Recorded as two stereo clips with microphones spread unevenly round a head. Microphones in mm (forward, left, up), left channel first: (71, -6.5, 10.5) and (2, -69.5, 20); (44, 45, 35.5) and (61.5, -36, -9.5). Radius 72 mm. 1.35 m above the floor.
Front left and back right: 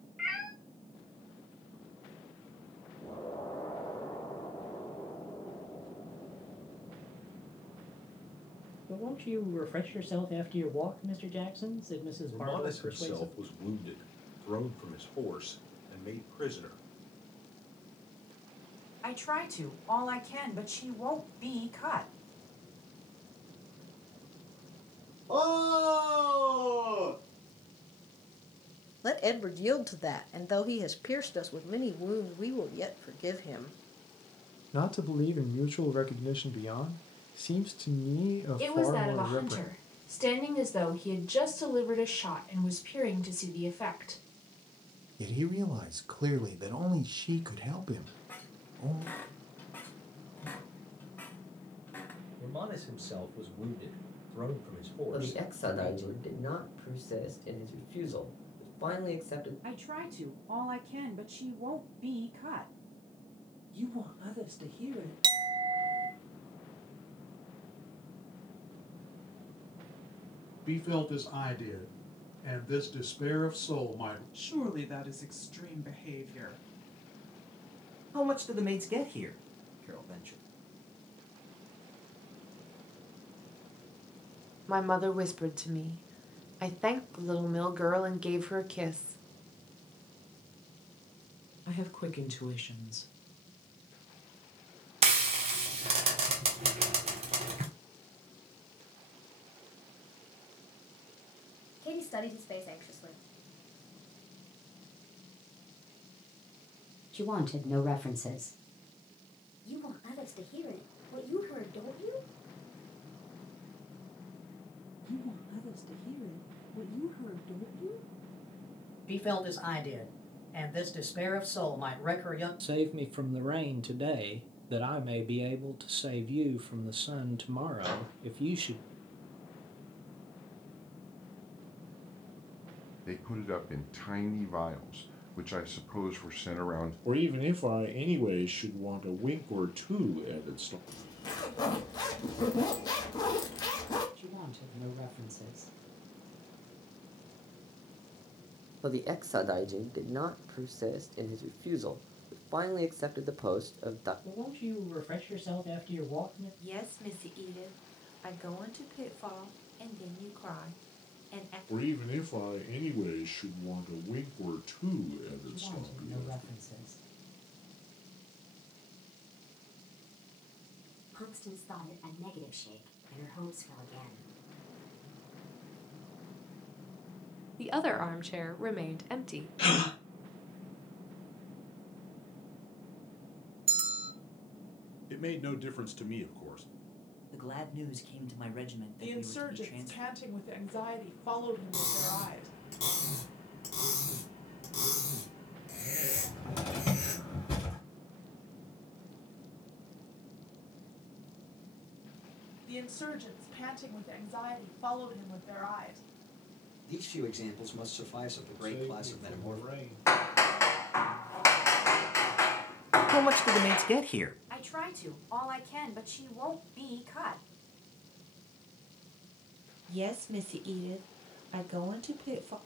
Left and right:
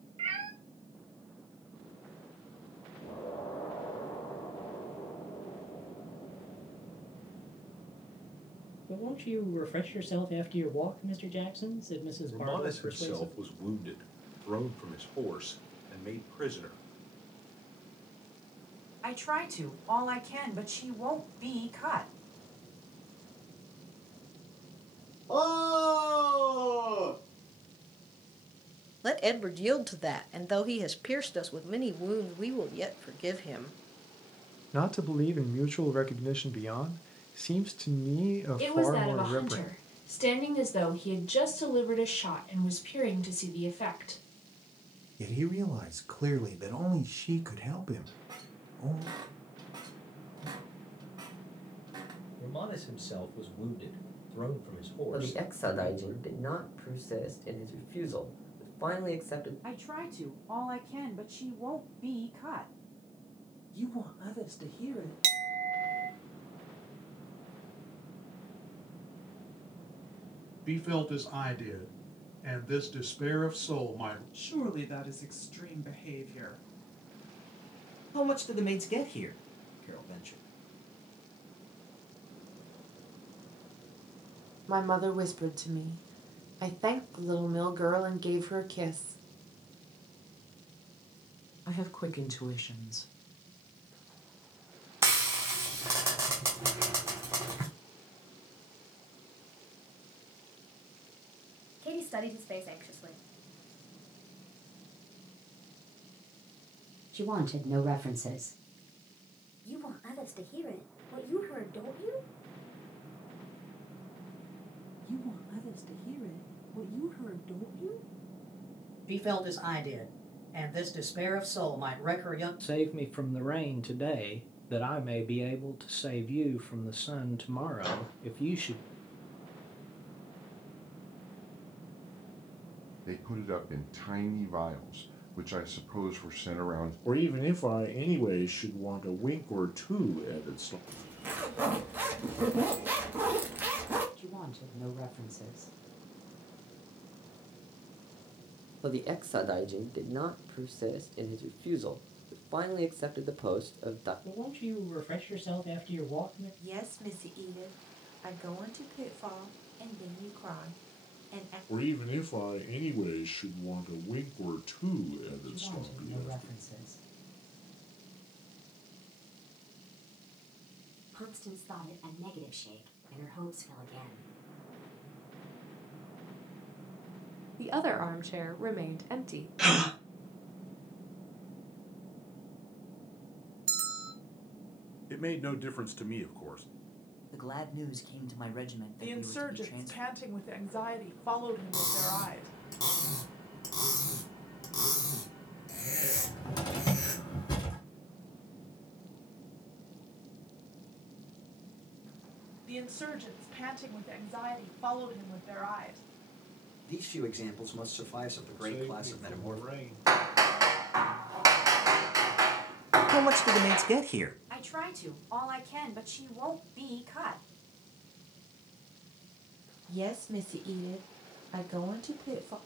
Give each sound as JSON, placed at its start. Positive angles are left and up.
{"t": 0.2, "sound": "a cat meowing", "azimuth_deg": -60, "distance_m": 0.7}
{"t": 3.0, "sound": "an explosion", "azimuth_deg": 110, "distance_m": 1.5}
{"t": 8.9, "sound": "a man speaking", "azimuth_deg": 120, "distance_m": 0.8}
{"t": 12.3, "sound": "a man speaking", "azimuth_deg": 15, "distance_m": 2.0}
{"t": 19.0, "sound": "a woman speaking", "azimuth_deg": -20, "distance_m": 2.0}
{"t": 25.3, "sound": "a shout", "azimuth_deg": 170, "distance_m": 1.2}
{"t": 29.0, "sound": "a woman speaking", "azimuth_deg": -5, "distance_m": 0.6}
{"t": 34.7, "sound": "a man speaking", "azimuth_deg": 15, "distance_m": 0.6}
{"t": 38.6, "sound": "a woman speaking", "azimuth_deg": 115, "distance_m": 1.8}
{"t": 45.2, "sound": "a man speaking", "azimuth_deg": -100, "distance_m": 0.6}
{"t": 48.1, "sound": "a squeak", "azimuth_deg": -30, "distance_m": 0.9}
{"t": 52.4, "sound": "a man speaking", "azimuth_deg": 150, "distance_m": 1.3}
{"t": 55.1, "sound": "a man speaking", "azimuth_deg": 45, "distance_m": 1.5}
{"t": 59.6, "sound": "a woman speaking", "azimuth_deg": -150, "distance_m": 0.5}
{"t": 63.7, "sound": "a woman speaking", "azimuth_deg": 165, "distance_m": 1.1}
{"t": 65.2, "sound": "a clink", "azimuth_deg": -105, "distance_m": 0.5}
{"t": 70.7, "sound": "a man speaking", "azimuth_deg": 0, "distance_m": 2.5}
{"t": 74.3, "sound": "a woman speaking", "azimuth_deg": 130, "distance_m": 1.6}
{"t": 78.1, "sound": "a man speaking", "azimuth_deg": 145, "distance_m": 0.7}
{"t": 84.7, "sound": "a woman speaking", "azimuth_deg": -55, "distance_m": 0.9}
{"t": 91.7, "sound": "a woman speaking", "azimuth_deg": 60, "distance_m": 0.9}
{"t": 95.0, "sound": "frying", "azimuth_deg": -160, "distance_m": 0.7}
{"t": 101.8, "sound": "a woman speaking", "azimuth_deg": -10, "distance_m": 1.7}
{"t": 107.1, "sound": "a woman speaking", "azimuth_deg": -40, "distance_m": 0.8}
{"t": 109.7, "sound": "a woman speaking", "azimuth_deg": 30, "distance_m": 1.6}
{"t": 115.0, "sound": "a woman speaking", "azimuth_deg": 30, "distance_m": 2.0}
{"t": 119.1, "sound": "a man speaking", "azimuth_deg": -30, "distance_m": 2.5}
{"t": 122.6, "sound": "a man speaking", "azimuth_deg": -160, "distance_m": 0.5}
{"t": 127.8, "sound": "a microwave", "azimuth_deg": 155, "distance_m": 0.7}
{"t": 133.1, "sound": "a man speaking", "azimuth_deg": -40, "distance_m": 0.6}
{"t": 137.1, "sound": "a man speaking", "azimuth_deg": 170, "distance_m": 0.5}
{"t": 140.9, "sound": "a zipper", "azimuth_deg": 15, "distance_m": 0.8}
{"t": 144.2, "sound": "a woman speaking", "azimuth_deg": -170, "distance_m": 0.9}
{"t": 148.8, "sound": "a man speaking", "azimuth_deg": -85, "distance_m": 0.6}
{"t": 154.2, "sound": "a man speaking", "azimuth_deg": 105, "distance_m": 1.8}
{"t": 156.6, "sound": "a woman speaking", "azimuth_deg": -30, "distance_m": 1.2}
{"t": 161.7, "sound": "a man speaking", "azimuth_deg": 75, "distance_m": 0.8}
{"t": 165.5, "sound": "a woman speaking", "azimuth_deg": 105, "distance_m": 1.7}
{"t": 171.1, "sound": "a woman speaking", "azimuth_deg": -25, "distance_m": 1.7}
{"t": 177.6, "sound": "a woman speaking", "azimuth_deg": -50, "distance_m": 0.9}
{"t": 179.6, "sound": "a gasp", "azimuth_deg": 25, "distance_m": 1.1}
{"t": 183.7, "sound": "a bell", "azimuth_deg": -115, "distance_m": 0.5}
{"t": 185.1, "sound": "a man speaking", "azimuth_deg": 50, "distance_m": 0.7}
{"t": 187.3, "sound": "a man speaking", "azimuth_deg": 55, "distance_m": 0.8}
{"t": 189.0, "sound": "a woman speaking", "azimuth_deg": 30, "distance_m": 0.9}
{"t": 191.7, "sound": "cutlery clinking", "azimuth_deg": 80, "distance_m": 1.3}
{"t": 196.2, "sound": "a cupboard door", "azimuth_deg": 100, "distance_m": 1.8}
{"t": 202.7, "sound": "a woman speaking", "azimuth_deg": 0, "distance_m": 2.5}
{"t": 206.9, "sound": "a man speaking", "azimuth_deg": 35, "distance_m": 1.4}
{"t": 208.6, "sound": "a man speaking", "azimuth_deg": 15, "distance_m": 2.5}
{"t": 210.1, "sound": "hammering", "azimuth_deg": -20, "distance_m": 0.7}
{"t": 213.1, "sound": "a man speaking", "azimuth_deg": -30, "distance_m": 0.6}
{"t": 214.5, "sound": "a woman speaking", "azimuth_deg": -25, "distance_m": 2.0}
{"t": 219.9, "sound": "a woman speaking", "azimuth_deg": -125, "distance_m": 0.8}